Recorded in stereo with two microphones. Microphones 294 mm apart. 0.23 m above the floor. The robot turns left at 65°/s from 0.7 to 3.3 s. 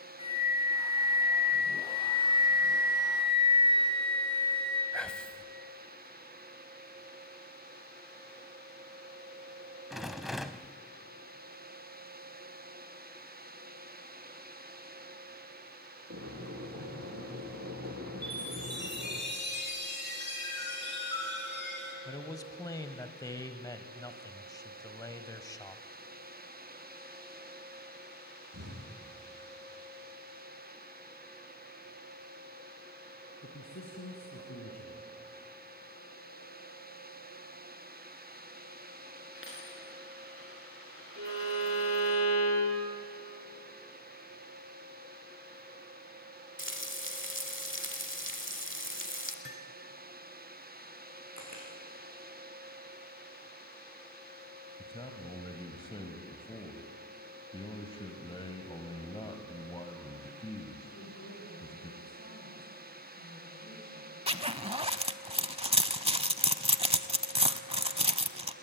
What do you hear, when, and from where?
0.2 s a flute: 90° right, 3.5 m; by 4.8 s 100° left, 3.5 m
4.9 s whispering: 5° left (ahead or behind), 1.1 m
9.9 s a rattle: centre (ahead or behind), 0.7 m
16.1 s boiling: 55° right (ahead or behind), 3.5 m
18.2 s a chime: 35° right (ahead or behind), 5.5 m
22.1 s a man speaking: 10° left (ahead or behind), 1.1 m
28.5 s an explosion: 60° right (ahead or behind), 4.5 m
33.4 s a man speaking: 65° left (ahead or behind), 3 m
39.4 s a dropped coin: 45° left (ahead or behind), 6 m
41.2 s a violin: 75° right (ahead or behind), 6 m
46.6 s frying: 45° right (ahead or behind), 1.6 m
49.5 s cutlery clinking: 65° right (ahead or behind), 1.6 m
51.4 s a camera shutter: 70° right (ahead or behind), 6 m
54.8 s a man speaking: 20° left (ahead or behind), 1.5 m
60.9 s a woman speaking: 65° left (ahead or behind), 9 m
64.3 s a zipper: 20° right (ahead or behind), 0.6 m